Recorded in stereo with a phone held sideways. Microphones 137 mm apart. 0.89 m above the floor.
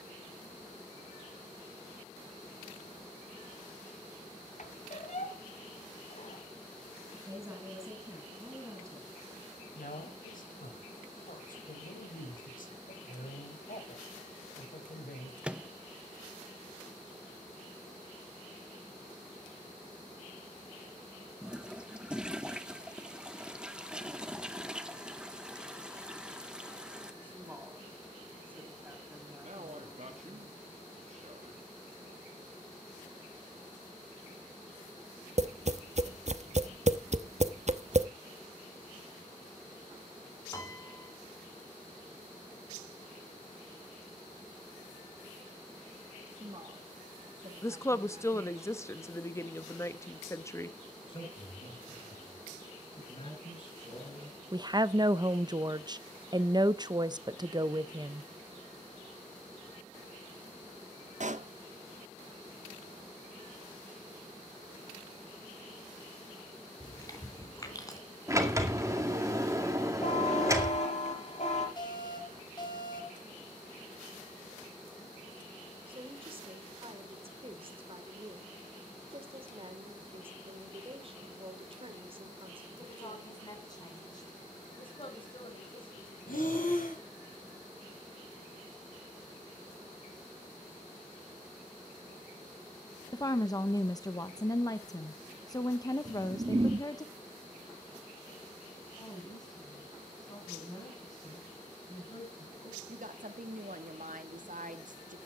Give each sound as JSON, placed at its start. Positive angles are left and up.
{"t": 4.6, "sound": "a squeak", "side_deg": 60, "distance_m": 2.0}
{"t": 7.1, "sound": "a woman speaking", "side_deg": -20, "distance_m": 7.0}
{"t": 9.8, "sound": "a man speaking", "side_deg": 85, "distance_m": 4.5}
{"t": 15.4, "sound": "a microwave", "side_deg": -10, "distance_m": 0.7}
{"t": 21.4, "sound": "a toilet flushing", "side_deg": -5, "distance_m": 0.8}
{"t": 27.2, "sound": "a woman speaking", "side_deg": -10, "distance_m": 5.5}
{"t": 29.4, "sound": "a man speaking", "side_deg": -55, "distance_m": 1.6}
{"t": 35.4, "sound": "tapping", "side_deg": -55, "distance_m": 0.8}
{"t": 40.5, "sound": "a piano", "side_deg": 20, "distance_m": 2.5}
{"t": 46.3, "sound": "a woman speaking", "side_deg": -35, "distance_m": 1.9}
{"t": 47.6, "sound": "a woman speaking", "side_deg": 20, "distance_m": 1.0}
{"t": 51.1, "sound": "a man speaking", "side_deg": 40, "distance_m": 9.5}
{"t": 54.5, "sound": "a woman speaking", "side_deg": -30, "distance_m": 0.6}
{"t": 61.2, "sound": "a pop", "side_deg": -60, "distance_m": 0.7}
{"t": 66.8, "sound": "chewing", "side_deg": 25, "distance_m": 2.5}
{"t": 68.3, "sound": "a sliding door", "side_deg": -20, "distance_m": 2.0}
{"t": 70.0, "sound": "a buzzer", "side_deg": 60, "distance_m": 7.5}
{"t": 71.8, "sound": "an alarm", "side_deg": 35, "distance_m": 4.0}
{"t": 75.9, "sound": "a woman speaking", "side_deg": -40, "distance_m": 2.5}
{"t": 82.8, "sound": "a woman speaking", "side_deg": 30, "distance_m": 8.5}
{"t": 84.8, "sound": "a woman speaking", "side_deg": 40, "distance_m": 6.0}
{"t": 86.3, "sound": "breathing", "side_deg": 85, "distance_m": 6.0}
{"t": 93.1, "sound": "a woman speaking", "side_deg": 25, "distance_m": 0.9}
{"t": 96.0, "sound": "a whoosh", "side_deg": -40, "distance_m": 0.5}
{"t": 99.0, "sound": "a woman speaking", "side_deg": 30, "distance_m": 7.5}
{"t": 102.9, "sound": "a woman speaking", "side_deg": -70, "distance_m": 1.2}